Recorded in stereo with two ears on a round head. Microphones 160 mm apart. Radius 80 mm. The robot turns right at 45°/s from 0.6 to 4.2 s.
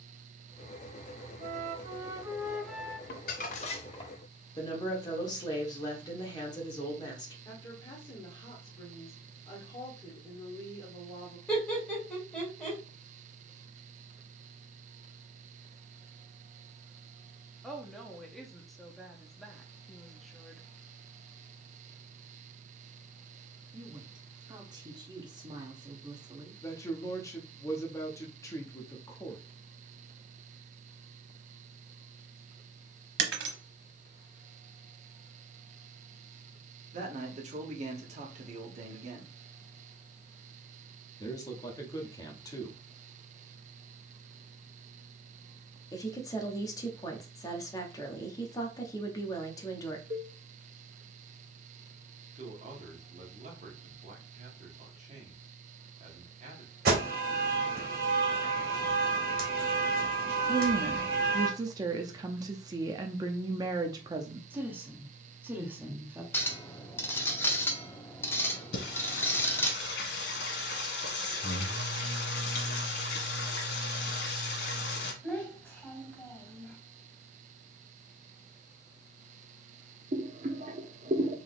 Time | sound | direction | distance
1.4 | a flute | 60° right | 0.6 m
3.1 | crumpling | 110° left | 0.7 m
4.6 | a woman speaking | 25° left (ahead or behind) | 1.5 m
7.5 | a woman speaking | 20° left (ahead or behind) | 1.8 m
11.5 | laughter | 5° left (ahead or behind) | 2.5 m
17.6 | a woman speaking | centre (ahead or behind) | 0.9 m
23.7 | a woman speaking | 25° right (ahead or behind) | 1.1 m
26.6 | a man speaking | 20° left (ahead or behind) | 0.8 m
33.2 | breaking glass | 75° right (ahead or behind) | 1.0 m
36.9 | a man speaking | 45° right (ahead or behind) | 1.2 m
41.2 | a man speaking | 20° left (ahead or behind) | 0.8 m
45.9 | a woman speaking | 20° left (ahead or behind) | 0.8 m
50.1 | a cowbell | 50° right (ahead or behind) | 1.0 m
52.4 | a man speaking | 45° right (ahead or behind) | 1.6 m
56.9 | an alarm | 60° right (ahead or behind) | 2 m
60.5 | a woman speaking | 25° right (ahead or behind) | 0.5 m
64.5 | a woman speaking | 15° right (ahead or behind) | 1.2 m
66.3 | a clink | 15° left (ahead or behind) | 0.6 m
68.7 | singing | 75° left (ahead or behind) | 1.2 m
75.2 | a child speaking | 5° left (ahead or behind) | 2.5 m
80.1 | boiling | 50° right (ahead or behind) | 1.6 m